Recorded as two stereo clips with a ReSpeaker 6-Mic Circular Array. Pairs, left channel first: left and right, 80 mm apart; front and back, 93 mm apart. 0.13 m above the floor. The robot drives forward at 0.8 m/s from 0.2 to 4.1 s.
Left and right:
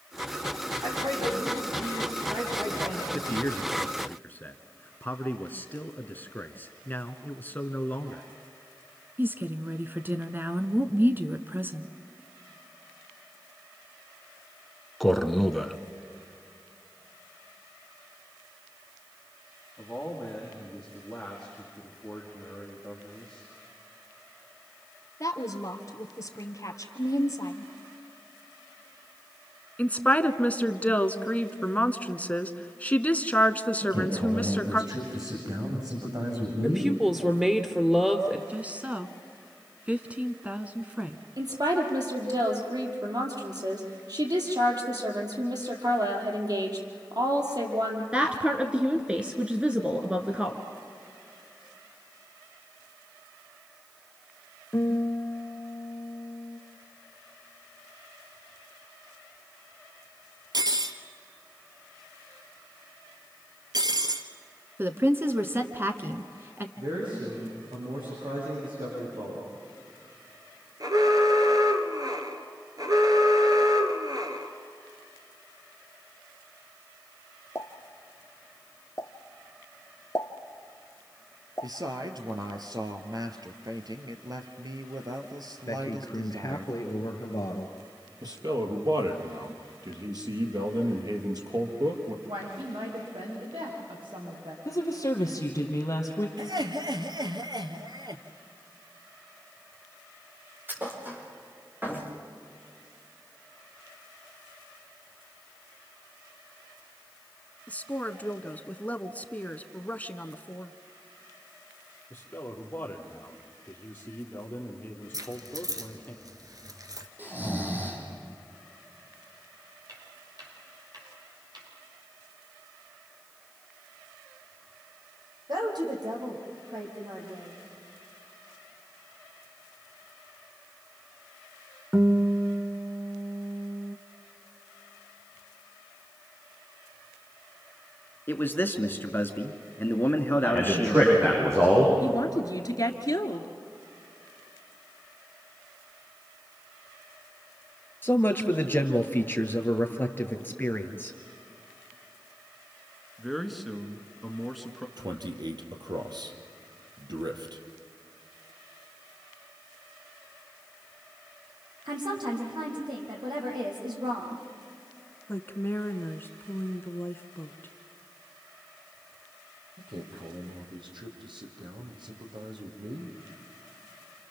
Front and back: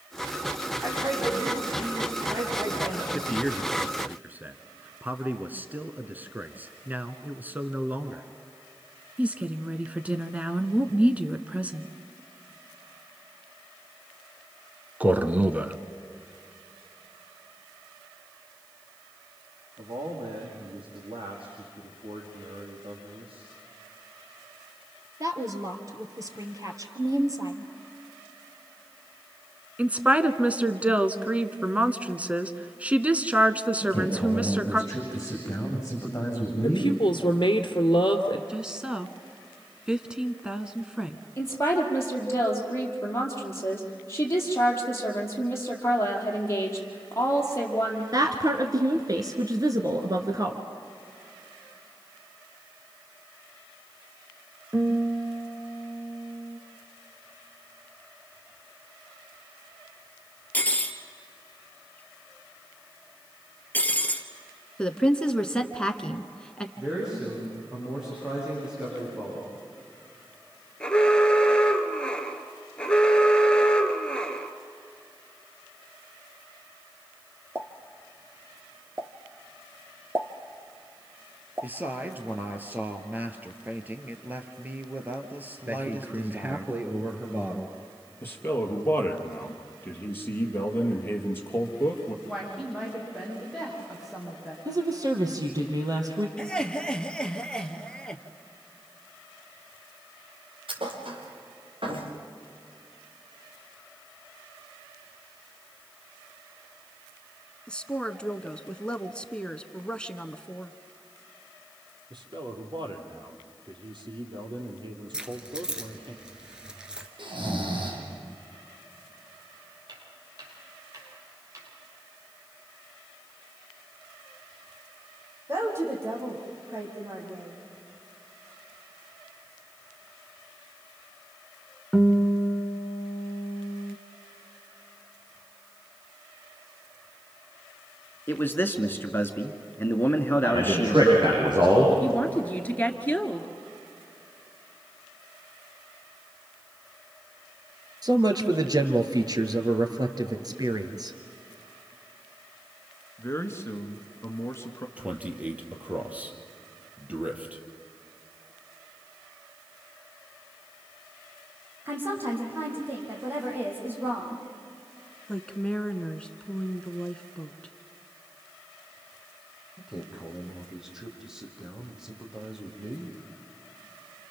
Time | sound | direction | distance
0.8 | a man speaking | 110° right | 8 m
3.1 | a man speaking | 60° left | 1.3 m
9.2 | a woman speaking | 120° right | 1.1 m
15.0 | a man speaking | 175° left | 1.1 m
19.8 | a man speaking | 175° left | 5 m
25.2 | a woman speaking | 135° left | 2.5 m
29.8 | a woman speaking | 130° left | 1.1 m
33.8 | a man speaking | 60° right | 7.5 m
36.6 | a woman speaking | 15° right | 2 m
38.5 | a woman speaking | 120° right | 1.2 m
41.4 | a woman speaking | 60° right | 4.5 m
48.1 | a woman speaking | 160° right | 1.6 m
54.7 | a guitar | 135° left | 2.5 m
60.5 | cutlery clinking | 70° right | 1.6 m
64.8 | a woman speaking | 70° right | 1.3 m
66.8 | a man speaking | 100° right | 9.5 m
70.8 | an alarm | 80° right | 2 m
77.5 | a pop | 125° left | 1.2 m
81.6 | a man speaking | 110° right | 2 m
85.7 | a man speaking | 115° left | 2.5 m
88.2 | a man speaking | 65° right | 3.5 m
92.2 | a woman speaking | 95° right | 7.5 m
94.7 | a woman speaking | 140° left | 3 m
96.4 | laughter | 80° right | 2.5 m
100.7 | a thud | 160° right | 6 m
107.7 | a woman speaking | 60° left | 1.1 m
112.1 | a man speaking | 155° left | 4 m
115.1 | keys jangling | 100° right | 1.7 m
117.2 | snoring | 155° right | 5.5 m
119.9 | footsteps | 135° right | 9.5 m
125.5 | a woman speaking | 120° right | 7 m
131.9 | a guitar | 100° right | 1.1 m
138.3 | a man speaking | 50° left | 1.9 m
140.4 | a man speaking | 145° right | 9 m
142.0 | a woman speaking | 70° left | 2.0 m
148.0 | a man speaking | 150° left | 2.5 m
153.2 | a man speaking | straight ahead | 1.8 m
155.0 | a man speaking | 105° right | 3 m
161.8 | a woman speaking | 110° right | 6.5 m
165.3 | a woman speaking | 70° left | 1.4 m
169.8 | a man speaking | 95° right | 4.5 m